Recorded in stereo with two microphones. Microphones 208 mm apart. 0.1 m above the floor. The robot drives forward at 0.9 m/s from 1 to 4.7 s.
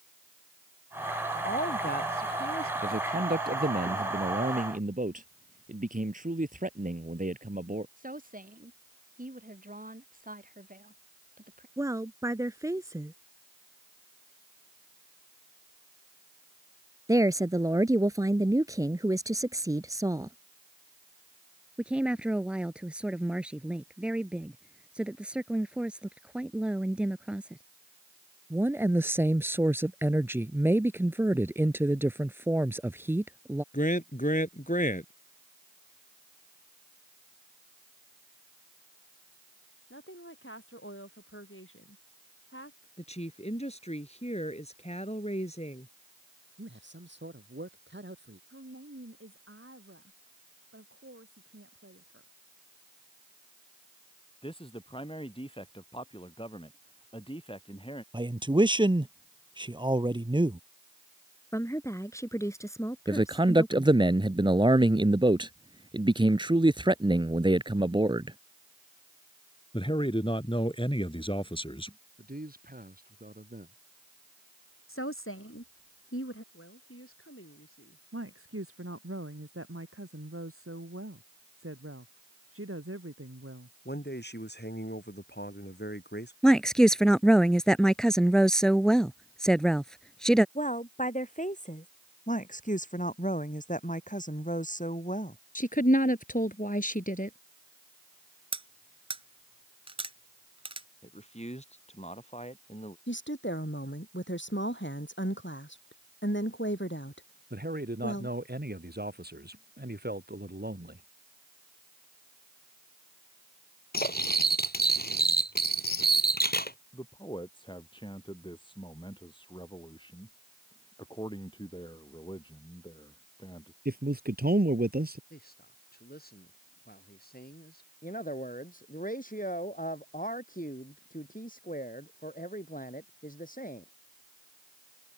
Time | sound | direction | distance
1.4 | a woman speaking | 45° left (ahead or behind) | ?
2.8 | a man speaking | 45° right (ahead or behind) | ?
8.0 | a woman speaking | 40° right (ahead or behind) | ?
11.8 | a woman speaking | 15° right (ahead or behind) | ?
17.1 | a woman speaking | 15° right (ahead or behind) | ?
21.8 | a woman speaking | 5° right (ahead or behind) | ?
28.5 | a woman speaking | 10° right (ahead or behind) | ?
33.7 | a man speaking | 40° left (ahead or behind) | ?
39.9 | a woman speaking | 70° left (ahead or behind) | ?
43.0 | a woman speaking | 30° left (ahead or behind) | ?
46.6 | a man speaking | 55° right (ahead or behind) | ?
48.5 | a woman speaking | 70° right (ahead or behind) | ?
54.4 | a man speaking | 25° left (ahead or behind) | ?
58.1 | a man speaking | 20° right (ahead or behind) | ?
61.5 | a woman speaking | 15° left (ahead or behind) | ?
63.1 | a man speaking | 20° right (ahead or behind) | ?
69.7 | a man speaking | 25° left (ahead or behind) | ?
72.2 | a man speaking | 45° right (ahead or behind) | ?
74.9 | a woman speaking | 75° left (ahead or behind) | ?
76.5 | a woman speaking | 80° left | ?
78.1 | a woman speaking | 80° right | ?
83.8 | a man speaking | 50° left (ahead or behind) | ?
86.4 | a woman speaking | 5° left (ahead or behind) | ?
90.5 | a woman speaking | 35° left (ahead or behind) | ?
92.3 | a woman speaking | 35° left (ahead or behind) | ?
95.5 | a woman speaking | 40° left (ahead or behind) | ?
98.5 | cutlery clinking | 25° right (ahead or behind) | ?
101.0 | a man speaking | 30° left (ahead or behind) | ?
103.1 | a woman speaking | 60° left (ahead or behind) | ?
107.5 | a man speaking | 45° right (ahead or behind) | ?
113.9 | cutlery clinking | 50° left (ahead or behind) | ?
116.9 | a man speaking | 20° left (ahead or behind) | ?
123.8 | a man speaking | 45° right (ahead or behind) | ?
125.3 | a man speaking | 45° left (ahead or behind) | ?
128.0 | a man speaking | 40° left (ahead or behind) | ?